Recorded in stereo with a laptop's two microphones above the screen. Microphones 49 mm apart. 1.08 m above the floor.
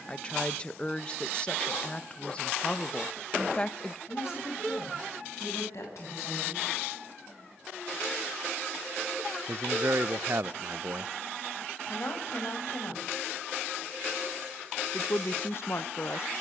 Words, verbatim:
I tried to urge that such an act was improbable. In fact, it was he looked up to his His invariable habit, my boy. Hello, hello, hello. This would be too smart for us.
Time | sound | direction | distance
0.1 | a woman speaking | 25° left (ahead or behind) | 0.9 m
4.1 | a woman speaking | 70° left (ahead or behind) | 7 m
9.5 | a man speaking | 55° right (ahead or behind) | 0.5 m
11.9 | a woman speaking | 50° left (ahead or behind) | 5.5 m
14.9 | a woman speaking | 55° left (ahead or behind) | 0.8 m